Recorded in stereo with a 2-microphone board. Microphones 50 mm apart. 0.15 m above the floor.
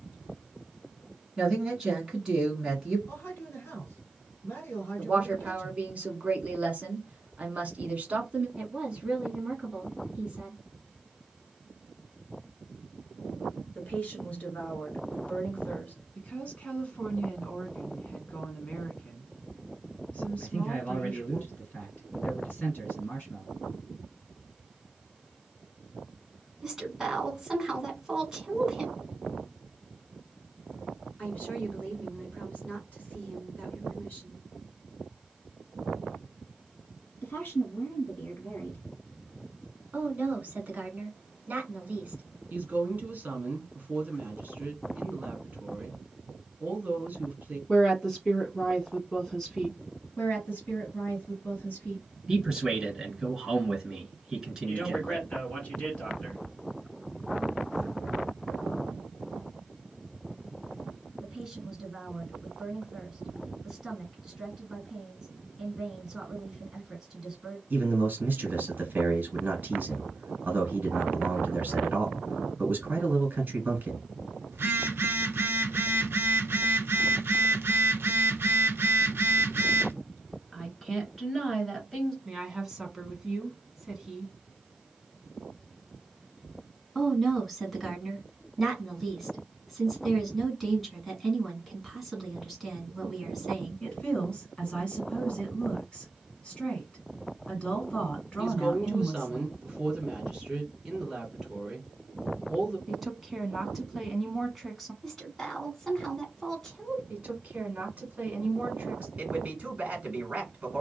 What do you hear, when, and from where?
1.4 s a woman speaking: 5° right (ahead or behind), 1.3 m
3.1 s a man speaking: 50° left (ahead or behind), 1.8 m
5.0 s a woman speaking: 30° right (ahead or behind), 1.1 m
8.6 s a woman speaking: 15° right (ahead or behind), 1.8 m
13.8 s a woman speaking: 30° left (ahead or behind), 1.6 m
16.1 s a woman speaking: 30° left (ahead or behind), 1.1 m
20.4 s a man speaking: 40° left (ahead or behind), 2 m
26.6 s a woman speaking: 10° right (ahead or behind), 1.2 m
31.2 s a woman speaking: 30° left (ahead or behind), 2.0 m
37.2 s a woman speaking: 50° left (ahead or behind), 1.6 m
39.9 s a woman speaking: 35° right (ahead or behind), 1.3 m
42.5 s a woman speaking: 35° right (ahead or behind), 1.3 m
47.7 s a woman speaking: 10° left (ahead or behind), 1.1 m
50.2 s a woman speaking: 40° left (ahead or behind), 2 m
52.3 s a man speaking: 5° right (ahead or behind), 1.9 m
54.7 s a man speaking: 25° left (ahead or behind), 2.0 m
61.2 s a woman speaking: 10° right (ahead or behind), 2 m
67.7 s a man speaking: 35° right (ahead or behind), 1.5 m
74.5 s a phone buzzing: 50° right (ahead or behind), 0.9 m
80.5 s a woman speaking: 5° left (ahead or behind), 1.6 m
82.2 s a woman speaking: 5° right (ahead or behind), 1.1 m
87.0 s a woman speaking: centre (ahead or behind), 1.5 m
93.8 s a woman speaking: 25° left (ahead or behind), 1.8 m
98.4 s a woman speaking: 5° right (ahead or behind), 1.8 m
102.9 s a woman speaking: centre (ahead or behind), 1.0 m
105.0 s a woman speaking: 10° left (ahead or behind), 1.4 m
107.1 s a woman speaking: 25° right (ahead or behind), 1.4 m
109.2 s a man speaking: 25° right (ahead or behind), 1.6 m